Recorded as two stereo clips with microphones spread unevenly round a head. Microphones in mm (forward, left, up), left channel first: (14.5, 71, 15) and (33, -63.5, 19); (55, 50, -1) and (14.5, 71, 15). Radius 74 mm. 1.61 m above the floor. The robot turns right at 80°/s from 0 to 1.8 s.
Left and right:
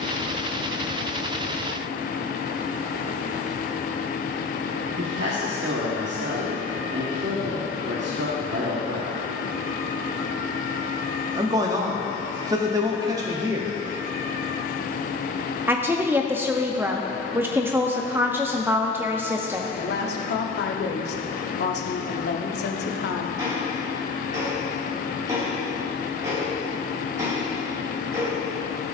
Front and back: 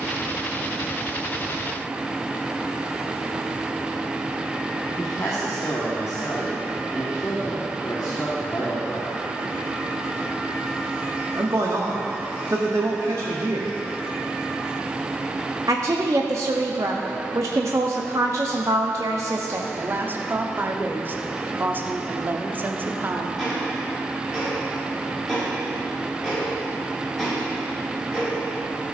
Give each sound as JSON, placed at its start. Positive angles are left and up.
{"t": 5.0, "sound": "a man speaking", "azimuth_deg": -105, "distance_m": 1.1}
{"t": 11.4, "sound": "a man speaking", "azimuth_deg": -150, "distance_m": 0.6}
{"t": 15.7, "sound": "a woman speaking", "azimuth_deg": -160, "distance_m": 0.5}
{"t": 19.8, "sound": "a woman speaking", "azimuth_deg": 100, "distance_m": 0.9}
{"t": 23.4, "sound": "ticking", "azimuth_deg": -140, "distance_m": 1.4}